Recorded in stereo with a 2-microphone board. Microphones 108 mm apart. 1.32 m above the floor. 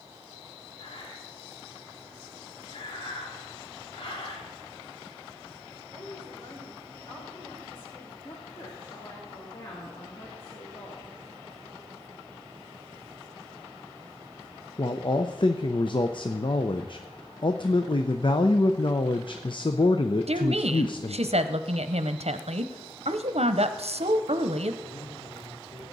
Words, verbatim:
While all thinking results in knowledge, ultimately the value of knowledge is subordinate Dear to me, its use. She said, looking at him intently. Are you wound up so early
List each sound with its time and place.
0.8 s breathing: 55° left (ahead or behind), 2 m
5.9 s a woman speaking: 25° left (ahead or behind), 4.5 m
8.2 s a woman speaking: 40° left (ahead or behind), 2.5 m
14.8 s a man speaking: 50° left (ahead or behind), 0.5 m
20.3 s a woman speaking: 75° right (ahead or behind), 0.7 m
24.8 s a man speaking: 70° left (ahead or behind), 4.5 m